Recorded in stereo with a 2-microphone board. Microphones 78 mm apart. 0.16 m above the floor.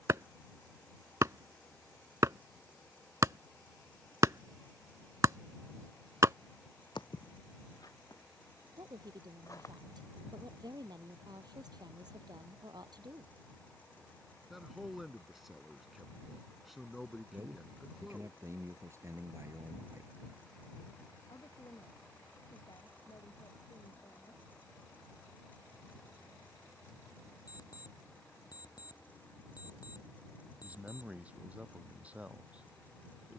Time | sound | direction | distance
0.1 | chopping | 40° right (ahead or behind) | ?
7.0 | footsteps | 75° left (ahead or behind) | ?
8.8 | a woman speaking | 65° right (ahead or behind) | ?
14.5 | a man speaking | centre (ahead or behind) | ?
17.3 | a man speaking | 35° right (ahead or behind) | ?
21.3 | a woman speaking | 55° left (ahead or behind) | ?
27.5 | an alarm clock | 50° left (ahead or behind) | ?
30.6 | a man speaking | 15° right (ahead or behind) | ?